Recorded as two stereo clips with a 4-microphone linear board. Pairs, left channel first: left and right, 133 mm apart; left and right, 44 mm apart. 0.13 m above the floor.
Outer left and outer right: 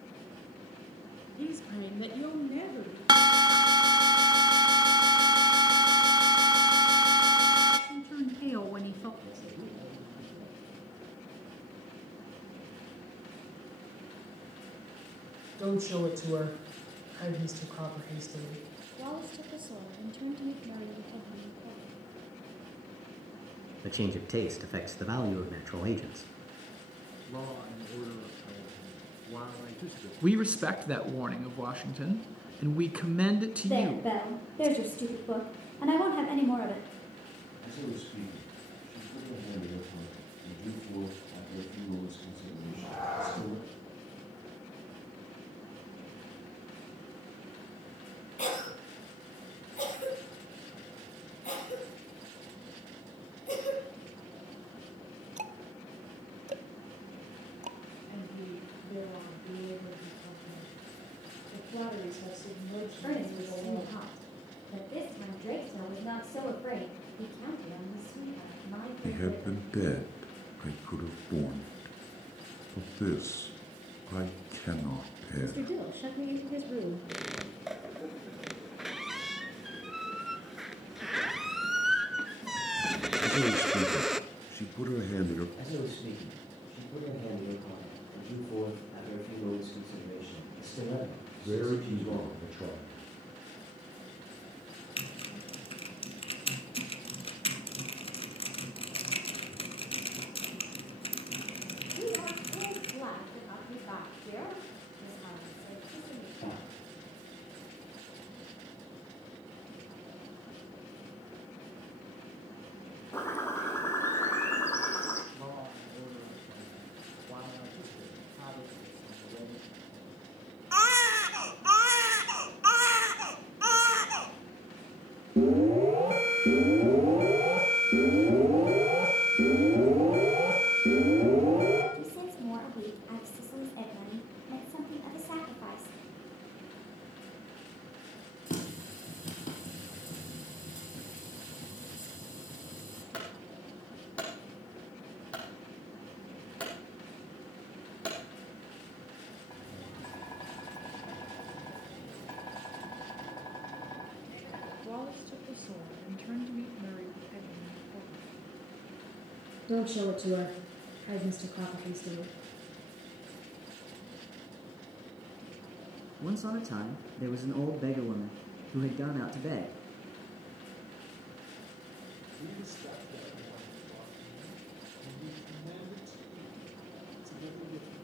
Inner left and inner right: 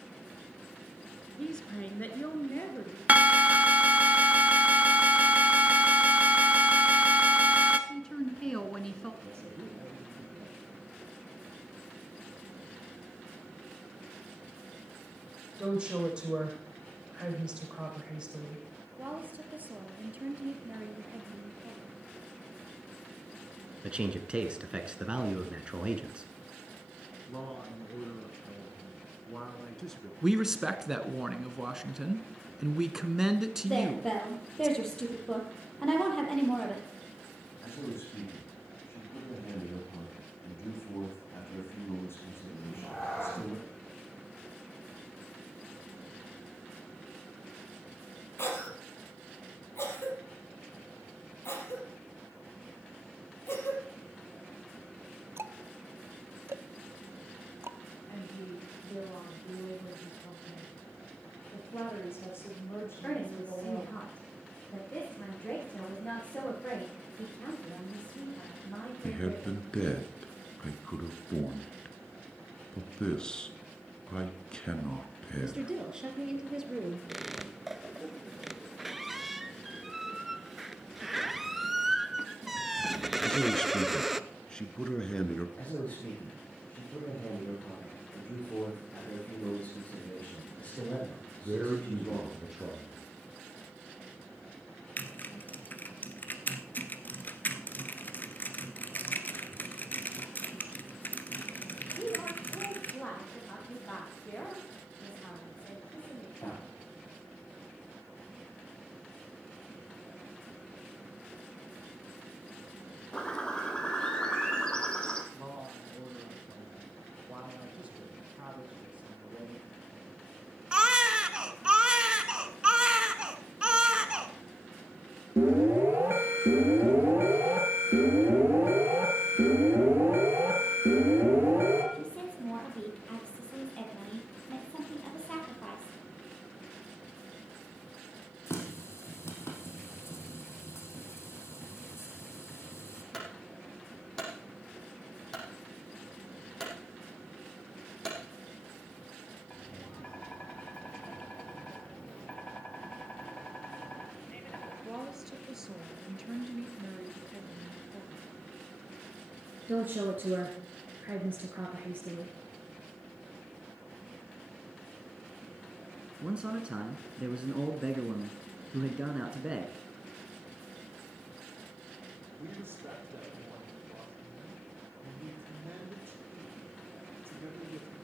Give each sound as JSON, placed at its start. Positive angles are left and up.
{"t": 1.4, "sound": "a woman speaking", "side_deg": 10, "distance_m": 1.6}
{"t": 3.1, "sound": "an alarm", "side_deg": -35, "distance_m": 0.9}
{"t": 7.9, "sound": "a woman speaking", "side_deg": 15, "distance_m": 1.4}
{"t": 9.2, "sound": "a man speaking", "side_deg": -60, "distance_m": 3.5}
{"t": 15.6, "sound": "a woman speaking", "side_deg": -20, "distance_m": 6.5}
{"t": 19.0, "sound": "a woman speaking", "side_deg": -40, "distance_m": 2.0}
{"t": 23.8, "sound": "a man speaking", "side_deg": -25, "distance_m": 1.3}
{"t": 27.3, "sound": "a man speaking", "side_deg": 10, "distance_m": 1.3}
{"t": 30.2, "sound": "a man speaking", "side_deg": -10, "distance_m": 1.1}
{"t": 33.7, "sound": "a woman speaking", "side_deg": 15, "distance_m": 4.0}
{"t": 37.6, "sound": "a man speaking", "side_deg": 70, "distance_m": 9.0}
{"t": 42.5, "sound": "a cat meowing", "side_deg": 5, "distance_m": 7.0}
{"t": 48.4, "sound": "a cough", "side_deg": 70, "distance_m": 4.5}
{"t": 55.4, "sound": "ticking", "side_deg": -70, "distance_m": 0.7}
{"t": 58.1, "sound": "a woman speaking", "side_deg": 65, "distance_m": 7.0}
{"t": 63.0, "sound": "a woman speaking", "side_deg": 30, "distance_m": 8.0}
{"t": 69.0, "sound": "a man speaking", "side_deg": 20, "distance_m": 1.5}
{"t": 75.4, "sound": "a woman speaking", "side_deg": -15, "distance_m": 3.0}
{"t": 77.1, "sound": "a squeak", "side_deg": -5, "distance_m": 0.6}
{"t": 83.2, "sound": "a man speaking", "side_deg": 20, "distance_m": 1.4}
{"t": 85.6, "sound": "a man speaking", "side_deg": 30, "distance_m": 6.5}
{"t": 91.4, "sound": "a man speaking", "side_deg": -5, "distance_m": 3.0}
{"t": 95.0, "sound": "typing on a keyboard", "side_deg": 45, "distance_m": 1.1}
{"t": 101.9, "sound": "a woman speaking", "side_deg": 25, "distance_m": 5.5}
{"t": 106.4, "sound": "a man speaking", "side_deg": 60, "distance_m": 6.5}
{"t": 113.1, "sound": "a bird", "side_deg": 20, "distance_m": 1.7}
{"t": 115.3, "sound": "a man speaking", "side_deg": -20, "distance_m": 5.0}
{"t": 120.7, "sound": "a baby crying", "side_deg": -20, "distance_m": 1.0}
{"t": 125.4, "sound": "an alarm", "side_deg": -55, "distance_m": 3.0}
{"t": 131.9, "sound": "a woman speaking", "side_deg": 25, "distance_m": 3.5}
{"t": 138.5, "sound": "a running tap", "side_deg": 75, "distance_m": 3.0}
{"t": 143.1, "sound": "a clunk", "side_deg": 10, "distance_m": 5.5}
{"t": 149.5, "sound": "tapping", "side_deg": 30, "distance_m": 1.7}
{"t": 154.8, "sound": "a woman speaking", "side_deg": -10, "distance_m": 2.0}
{"t": 159.7, "sound": "a woman speaking", "side_deg": -45, "distance_m": 2.0}
{"t": 166.2, "sound": "a man speaking", "side_deg": -25, "distance_m": 1.2}
{"t": 172.4, "sound": "a man speaking", "side_deg": -55, "distance_m": 5.5}